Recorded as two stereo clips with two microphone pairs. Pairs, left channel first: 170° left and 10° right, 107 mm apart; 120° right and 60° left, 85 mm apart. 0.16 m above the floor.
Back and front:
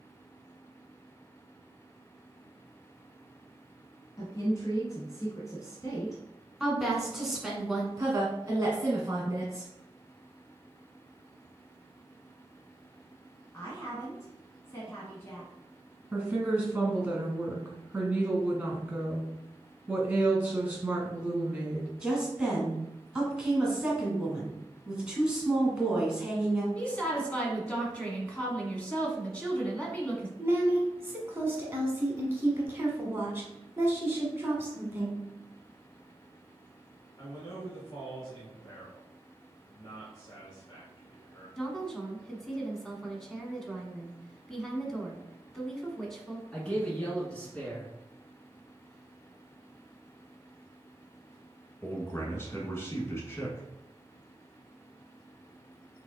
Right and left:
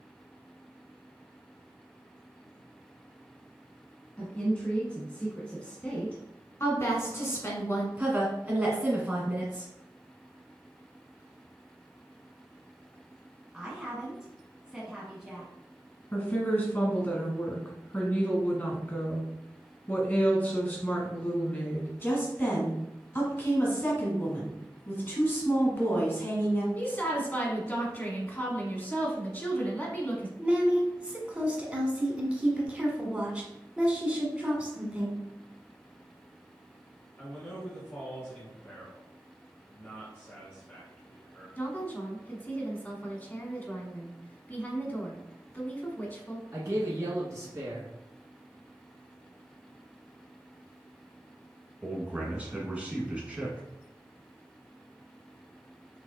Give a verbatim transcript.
Of intrigues and secrets of state. How best to spend one. Cover and let's simmer five minutes. I haven't, said Happy Jack. Her fingers fumbled at her work. Her needle would not go. What ailed so smart a little maid? Just then, up came a second woman, with two small boys hanging out. Be satisfied with doctoring and coddling yourself and the children, and let me look at... Mammy, sit close to Elsie and keep a careful watch, lest she should drop something. I went over the falls in Barrow. Not satisfactory, her. Jean Valjean had seated himself on a chair in the drawing room, behind the door, the leaf of which full... I gave a yell of despair. Old Grannis had received his check.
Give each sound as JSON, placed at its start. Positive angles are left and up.
{"t": 4.2, "sound": "a woman speaking", "azimuth_deg": 175, "distance_m": 1.1}
{"t": 6.6, "sound": "a woman speaking", "azimuth_deg": -95, "distance_m": 1.3}
{"t": 8.0, "sound": "a woman speaking", "azimuth_deg": 10, "distance_m": 1.9}
{"t": 13.5, "sound": "a woman speaking", "azimuth_deg": 145, "distance_m": 1.4}
{"t": 16.1, "sound": "a woman speaking", "azimuth_deg": -75, "distance_m": 1.5}
{"t": 22.0, "sound": "a woman speaking", "azimuth_deg": -90, "distance_m": 1.6}
{"t": 26.8, "sound": "a woman speaking", "azimuth_deg": -140, "distance_m": 1.3}
{"t": 30.4, "sound": "a woman speaking", "azimuth_deg": 15, "distance_m": 1.2}
{"t": 37.2, "sound": "a man speaking", "azimuth_deg": -170, "distance_m": 1.5}
{"t": 41.6, "sound": "a woman speaking", "azimuth_deg": -115, "distance_m": 1.1}
{"t": 46.5, "sound": "a man speaking", "azimuth_deg": 95, "distance_m": 1.4}
{"t": 51.8, "sound": "a man speaking", "azimuth_deg": 125, "distance_m": 1.3}